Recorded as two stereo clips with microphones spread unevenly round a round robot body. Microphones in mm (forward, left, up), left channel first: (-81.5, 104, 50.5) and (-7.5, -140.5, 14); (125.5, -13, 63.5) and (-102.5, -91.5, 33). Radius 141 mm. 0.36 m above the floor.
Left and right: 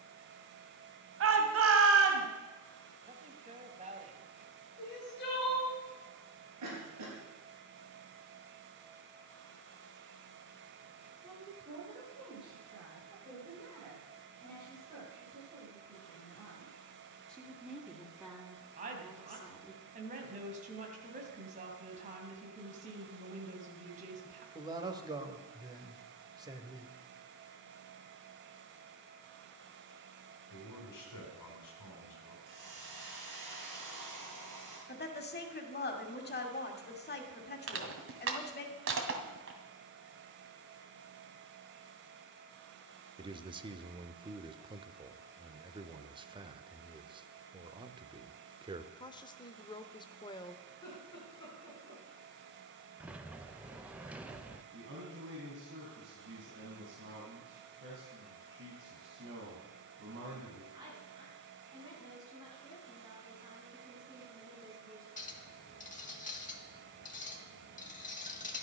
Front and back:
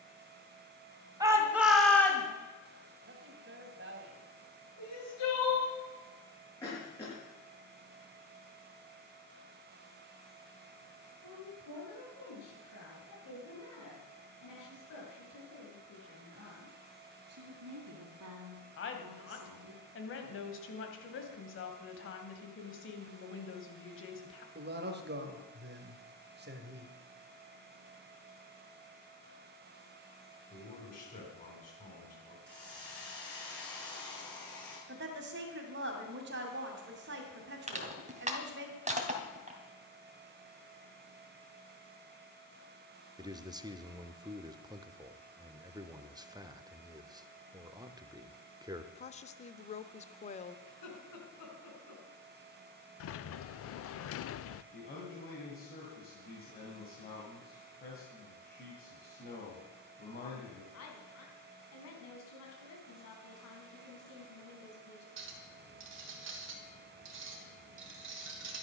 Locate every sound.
1.2 s a shout: 90° right, 2 m; by 2.3 s 60° right, 2 m
3.0 s a man speaking: 130° right, 3 m
4.8 s crying: 50° left, 3.5 m
6.6 s a cough: 55° right, 6.5 m
11.2 s a woman speaking: 5° right, 8 m
17.3 s a woman speaking: 165° right, 3 m
18.8 s a woman speaking: 15° right, 2.5 m
24.6 s a man speaking: 140° right, 1.8 m
30.5 s a man speaking: 80° left, 3.5 m
32.5 s a hiss: 65° right, 7.5 m
34.9 s a woman speaking: 160° left, 2.5 m
37.7 s crushing: 105° right, 2 m
43.2 s a man speaking: 115° right, 1.0 m
49.0 s a woman speaking: 40° left, 0.8 m
50.7 s laughter: 30° left, 5 m
53.0 s a sliding door: 5° left, 0.5 m
54.7 s a man speaking: 35° right, 2.5 m
60.7 s a woman speaking: straight ahead, 4.5 m
65.2 s a clink: 170° left, 2 m